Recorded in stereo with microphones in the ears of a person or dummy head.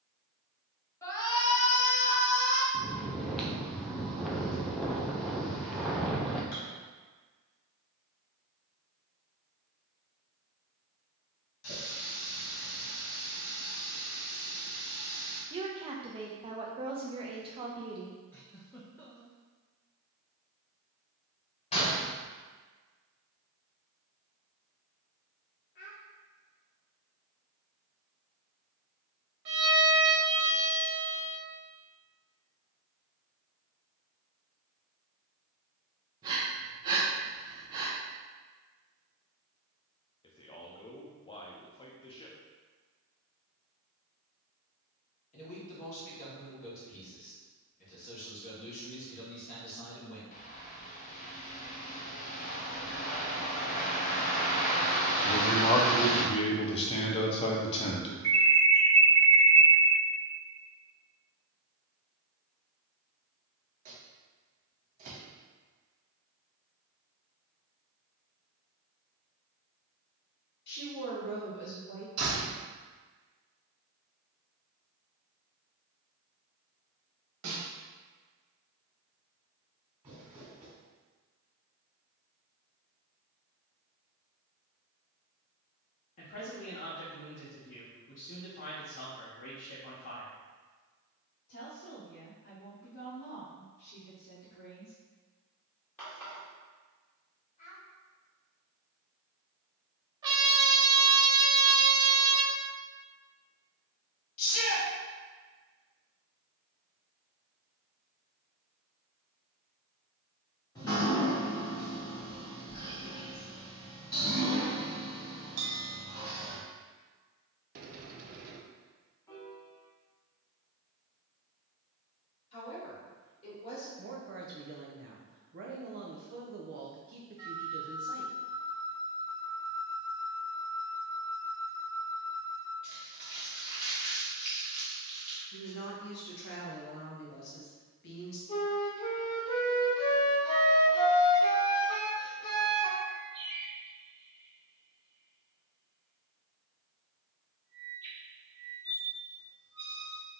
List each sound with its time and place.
1.0 s a shout: 15° left (ahead or behind), 1.1 m; by 2.6 s 70° left (ahead or behind), 0.9 m
2.7 s snoring: centre (ahead or behind), 0.6 m
6.5 s dishes clattering: 70° left (ahead or behind), 1.8 m
11.6 s a running tap: 70° left (ahead or behind), 1.7 m
15.5 s a woman speaking: 25° right (ahead or behind), 0.6 m
18.3 s a giggle: 10° left (ahead or behind), 0.5 m
21.7 s a door slam: 30° left (ahead or behind), 1.1 m
25.8 s a child speaking: 40° left (ahead or behind), 0.9 m
29.4 s a violin: 20° right (ahead or behind), 1.3 m
36.2 s breathing: 20° right (ahead or behind), 0.9 m
40.2 s a man speaking: 25° left (ahead or behind), 0.7 m
45.3 s a man speaking: 40° left (ahead or behind), 1.6 m
50.3 s a bird: 40° left (ahead or behind), 0.6 m
55.2 s a man speaking: 30° left (ahead or behind), 0.7 m
58.2 s an alarm: 10° left (ahead or behind), 1.1 m
63.9 s a microwave: 40° right (ahead or behind), 0.8 m
70.7 s a woman speaking: 60° left (ahead or behind), 1.5 m
72.2 s a door slam: 55° right (ahead or behind), 1.1 m
77.4 s a snare drum: 85° right, 1.4 m
80.0 s crumpling: 25° right (ahead or behind), 1.8 m
86.2 s a man speaking: 40° left (ahead or behind), 0.8 m
91.5 s a woman speaking: 55° left (ahead or behind), 0.9 m
96.0 s a running tap: 10° left (ahead or behind), 1.5 m
97.6 s a child speaking: 40° left (ahead or behind), 1.4 m
100.2 s a trumpet: 20° right (ahead or behind), 1.0 m
104.4 s a shout: 80° left, 1.1 m
110.8 s dripping: 20° left (ahead or behind), 1.3 m
115.6 s a bell: 75° right (ahead or behind), 0.9 m
117.8 s a sliding door: 50° right (ahead or behind), 0.6 m
119.3 s a piano: 15° left (ahead or behind), 0.8 m
122.5 s a woman speaking: 30° left (ahead or behind), 1.7 m
124.0 s a woman speaking: 45° right (ahead or behind), 0.6 m
127.4 s a flute: 20° right (ahead or behind), 0.6 m
132.8 s crumpling: 10° right (ahead or behind), 1.3 m
135.5 s a woman speaking: 60° left (ahead or behind), 1.3 m
138.5 s a flute: 30° left (ahead or behind), 0.6 m
143.1 s a bird: 40° right (ahead or behind), 1.4 m
148.8 s a squeak: 10° left (ahead or behind), 0.5 m